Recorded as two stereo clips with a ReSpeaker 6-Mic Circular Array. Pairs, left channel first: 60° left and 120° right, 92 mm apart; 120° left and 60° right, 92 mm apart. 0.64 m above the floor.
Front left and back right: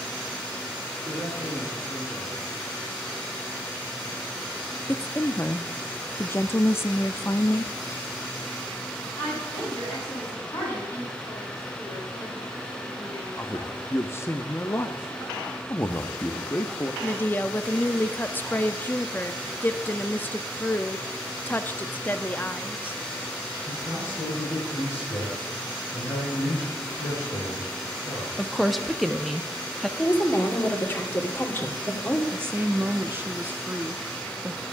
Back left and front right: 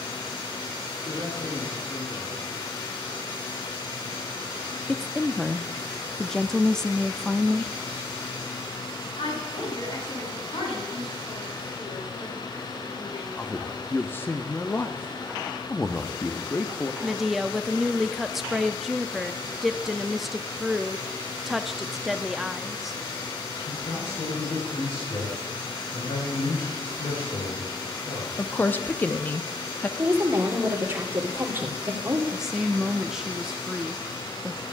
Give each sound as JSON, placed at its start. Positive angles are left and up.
{"t": 1.0, "sound": "a man speaking", "azimuth_deg": 95, "distance_m": 5.5}
{"t": 4.9, "sound": "a woman speaking", "azimuth_deg": 40, "distance_m": 0.6}
{"t": 9.2, "sound": "a woman speaking", "azimuth_deg": 120, "distance_m": 7.0}
{"t": 13.4, "sound": "a man speaking", "azimuth_deg": 80, "distance_m": 0.7}
{"t": 17.0, "sound": "a woman speaking", "azimuth_deg": 25, "distance_m": 0.6}
{"t": 23.7, "sound": "a man speaking", "azimuth_deg": 125, "distance_m": 9.0}
{"t": 28.4, "sound": "a woman speaking", "azimuth_deg": 155, "distance_m": 0.6}
{"t": 30.0, "sound": "a woman speaking", "azimuth_deg": 0, "distance_m": 2.0}
{"t": 32.3, "sound": "a woman speaking", "azimuth_deg": -135, "distance_m": 0.7}